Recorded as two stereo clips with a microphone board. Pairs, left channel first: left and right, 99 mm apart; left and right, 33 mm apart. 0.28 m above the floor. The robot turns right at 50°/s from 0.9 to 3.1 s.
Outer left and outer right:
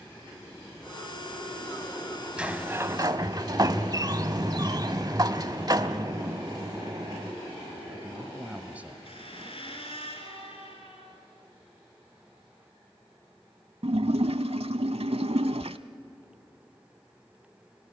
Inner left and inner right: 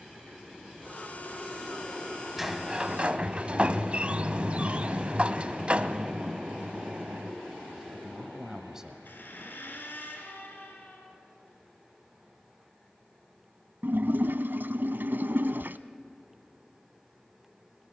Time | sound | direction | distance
2.4 | a sliding door | 170° right | 0.7 m
7.7 | a man speaking | 15° right (ahead or behind) | 1.3 m
9.1 | a squeak | 65° left (ahead or behind) | 3 m
13.8 | a splash | 70° right (ahead or behind) | 0.7 m